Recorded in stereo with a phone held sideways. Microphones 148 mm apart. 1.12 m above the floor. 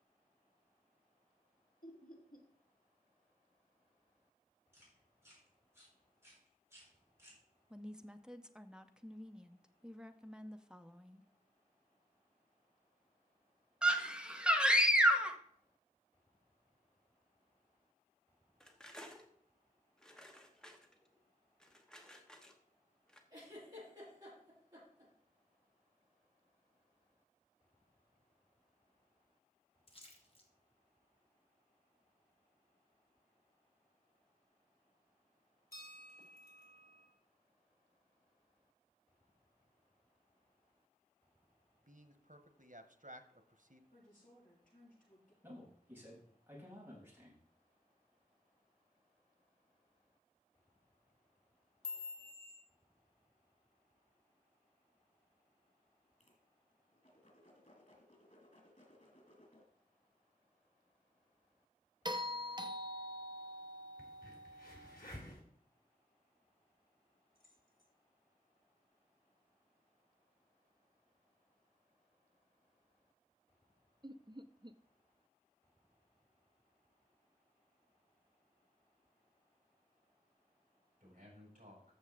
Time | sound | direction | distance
1.8 | laughter | 70° left (ahead or behind) | 2 m
4.7 | chewing | 15° right (ahead or behind) | 4 m
7.7 | a woman speaking | 5° right (ahead or behind) | 0.6 m
13.8 | a scream | 5° right (ahead or behind) | 1.0 m
18.6 | cutlery clinking | 5° left (ahead or behind) | 1.2 m
23.3 | a giggle | 25° right (ahead or behind) | 7 m
29.9 | a splash | 40° left (ahead or behind) | 1.6 m
35.7 | a bell | 85° left | 3 m
41.9 | a man speaking | 60° right (ahead or behind) | 1.0 m
43.9 | a woman speaking | 65° left (ahead or behind) | 7 m
45.4 | a man speaking | 15° right (ahead or behind) | 6 m
51.8 | a chime | 30° right (ahead or behind) | 2 m
56.2 | a whoosh | 55° left (ahead or behind) | 2.5 m
62.0 | a doorbell | 30° right (ahead or behind) | 0.8 m
64.0 | a crack | 80° left | 2.5 m
67.3 | keys jangling | 75° left (ahead or behind) | 2.5 m
74.0 | laughter | 30° right (ahead or behind) | 0.5 m
81.0 | a man speaking | 55° right (ahead or behind) | 6.5 m